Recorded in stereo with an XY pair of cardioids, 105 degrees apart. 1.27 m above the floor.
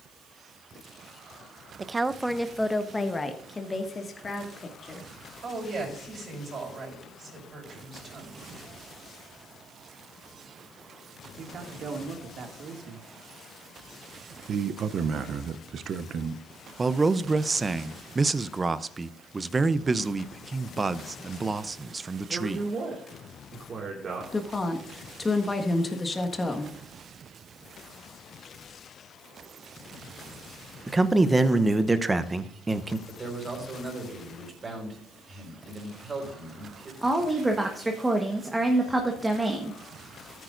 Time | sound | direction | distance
1.8 | a woman speaking | 35° right | 0.6 m
5.4 | a woman speaking | 45° right | 6 m
11.4 | a man speaking | 60° right | 2 m
14.5 | a man speaking | 60° right | 0.7 m
16.8 | a man speaking | 25° right | 0.7 m
22.3 | a man speaking | 50° right | 2 m
24.3 | a woman speaking | 20° left | 1.7 m
30.9 | a man speaking | 20° right | 0.8 m
33.1 | a man speaking | 35° right | 5 m
37.0 | a woman speaking | 15° right | 1.3 m